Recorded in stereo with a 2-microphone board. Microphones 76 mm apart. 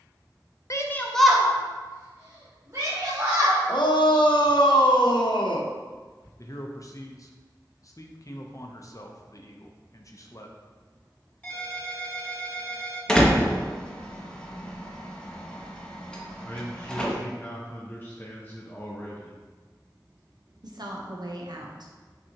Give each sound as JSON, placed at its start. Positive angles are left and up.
{"t": 0.7, "sound": "a shout", "side_deg": 45, "distance_m": 0.6}
{"t": 3.7, "sound": "a shout", "side_deg": 85, "distance_m": 0.8}
{"t": 6.4, "sound": "a man speaking", "side_deg": 45, "distance_m": 0.6}
{"t": 11.4, "sound": "a ringtone", "side_deg": 15, "distance_m": 1.6}
{"t": 13.1, "sound": "a door slam", "side_deg": 10, "distance_m": 0.7}
{"t": 16.4, "sound": "a man speaking", "side_deg": 25, "distance_m": 0.6}
{"t": 20.6, "sound": "a woman speaking", "side_deg": -65, "distance_m": 0.8}